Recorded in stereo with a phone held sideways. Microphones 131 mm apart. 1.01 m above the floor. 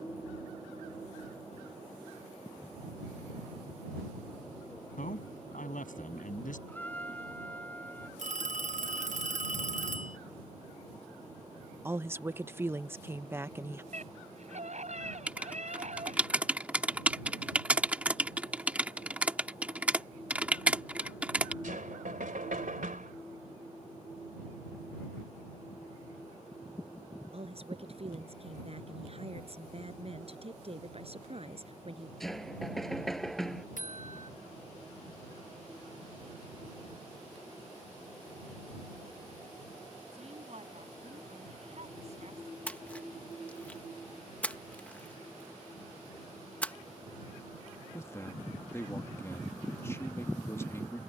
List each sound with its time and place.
5.0 s a man speaking: 80° left
6.7 s a trumpet: 15° left (ahead or behind)
8.2 s a phone ringing: 65° right (ahead or behind)
11.8 s a woman speaking: 15° right (ahead or behind)
13.9 s a scream: 60° right (ahead or behind)
15.3 s writing: 10° right (ahead or behind)
21.6 s knocking: 85° right
27.3 s a woman speaking: 50° right (ahead or behind)
32.2 s knocking: centre (ahead or behind)
33.8 s a buzzer: 75° left (ahead or behind)
40.1 s a woman speaking: 55° right (ahead or behind)
42.7 s a splash: 10° left (ahead or behind)
47.9 s a man speaking: 20° left (ahead or behind)